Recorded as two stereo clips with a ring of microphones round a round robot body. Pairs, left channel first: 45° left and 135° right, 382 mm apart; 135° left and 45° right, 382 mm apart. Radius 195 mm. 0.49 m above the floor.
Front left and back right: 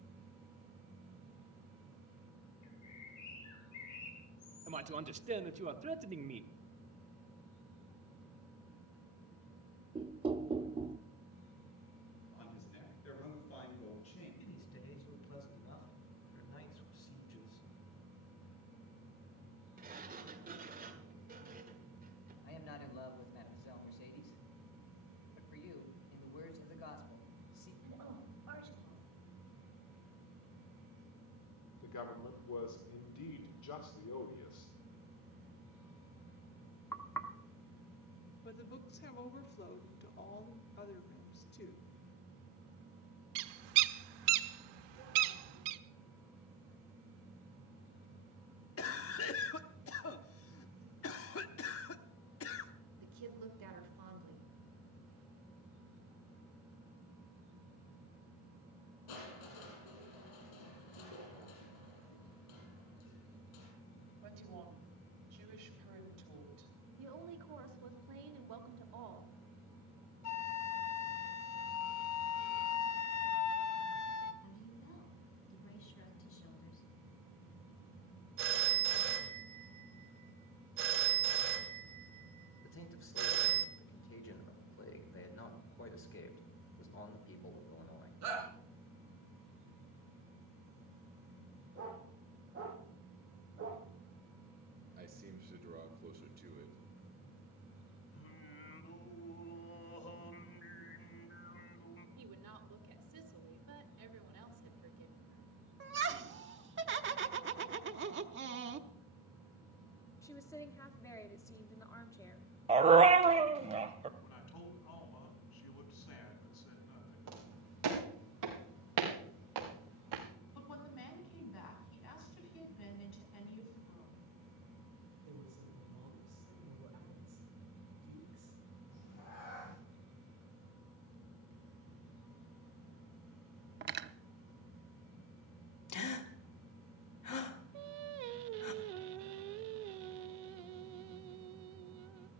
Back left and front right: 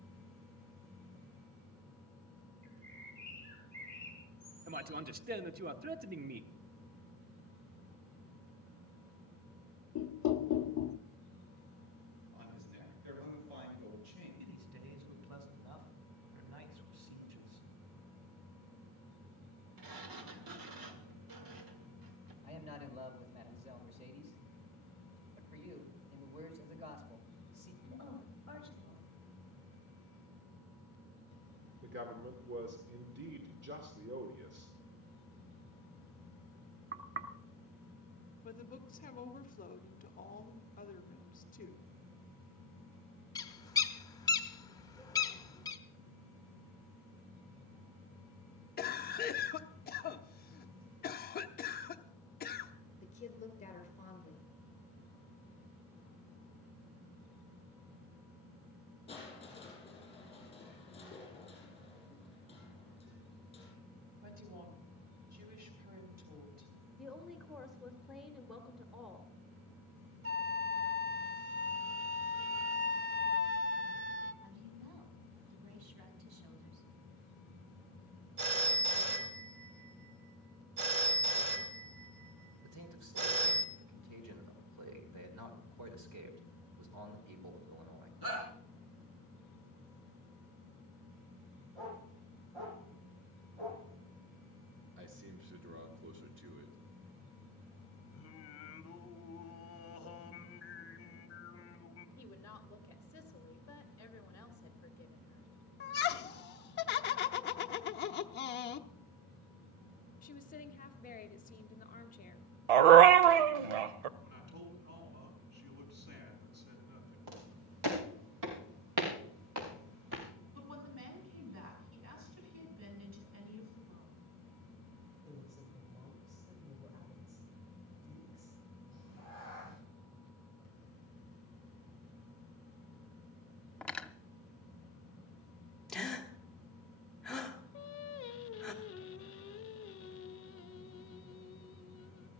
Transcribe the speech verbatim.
Am I to understand that you are threatening me? Understand? They're on the fine gold chain. His days were pleasant enough. Their nights were sieges. I am not in love with Mademoiselle Mercedes. But for you, in the words of the gospel, seek love first. The government was indeed justly odious. But the books have overflowed into all other realms too. The kid looked at her fondly. What do you want? Jewish poet taught. The only chorus was plain and welcome to all. How do you know? Debray shrugged his shoulders. The taint of slavery, the contagion of a plague they had not quite escaped, was on the people of Illinois. Ah! I seemed to draw closer to it. He would not look at Cicely, but everyone else had forgiven her. She was sitting half buried, it seemed, in the armchair. When I told Alma, she looked sad but said nothing. But when the man came back, he asked if he had been into any of the room. There were some monks, there were abbots, dukes.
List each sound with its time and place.
2.6 s a bird: 30° left, 6 m
4.7 s a man speaking: 85° right, 0.9 m
9.9 s knocking: 155° left, 0.5 m
12.3 s a man speaking: 10° right, 8 m
14.4 s a man speaking: 10° right, 3.5 m
19.8 s a sliding door: 70° right, 1.6 m
22.4 s a man speaking: 30° left, 1.9 m
27.8 s a woman speaking: 105° right, 2.5 m
31.8 s a man speaking: 15° left, 1.6 m
36.9 s knocking: 35° right, 1.1 m
38.4 s a woman speaking: 85° left, 1.2 m
43.4 s a bird: 145° right, 0.8 m
48.8 s a cough: 80° left, 0.9 m
53.0 s a woman speaking: 155° right, 2 m
59.1 s crushing: 60° left, 4.5 m
64.2 s a woman speaking: 115° right, 3 m
67.0 s a woman speaking: 135° right, 1.5 m
70.2 s a flute: 5° left, 1.1 m
74.4 s a woman speaking: 15° right, 3.5 m
78.4 s a phone ringing: 75° right, 2 m
82.6 s a man speaking: 10° right, 2 m
88.2 s a shout: 85° right, 5.5 m
91.8 s a dog barking: 65° right, 9 m
95.0 s a man speaking: 85° right, 1.5 m
98.1 s singing: 95° left, 1.4 m
102.2 s a woman speaking: 145° right, 1.7 m
105.8 s laughter: straight behind, 0.8 m
110.2 s a woman speaking: 115° left, 1.0 m
112.7 s a dog barking: 60° right, 0.7 m
114.2 s a man speaking: 20° left, 4 m
117.3 s footsteps: 85° right, 6 m; by 120.2 s 110° right, 3 m
120.5 s a woman speaking: 10° left, 4.5 m
125.2 s a woman speaking: 125° right, 3 m
128.9 s a cat meowing: straight ahead, 9 m
133.8 s cutlery clinking: 140° right, 0.5 m
135.9 s a gasp: 45° left, 1.4 m
137.7 s singing: 165° right, 0.5 m